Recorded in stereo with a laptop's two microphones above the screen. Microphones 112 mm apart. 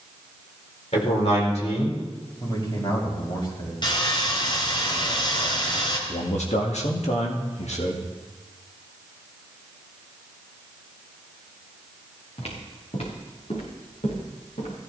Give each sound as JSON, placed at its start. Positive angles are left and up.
{"t": 0.9, "sound": "a man speaking", "side_deg": 65, "distance_m": 3.5}
{"t": 2.4, "sound": "a man speaking", "side_deg": 45, "distance_m": 6.0}
{"t": 3.8, "sound": "sawing", "side_deg": 40, "distance_m": 3.0}
{"t": 6.1, "sound": "a man speaking", "side_deg": 80, "distance_m": 1.9}
{"t": 12.4, "sound": "footsteps", "side_deg": 65, "distance_m": 4.5}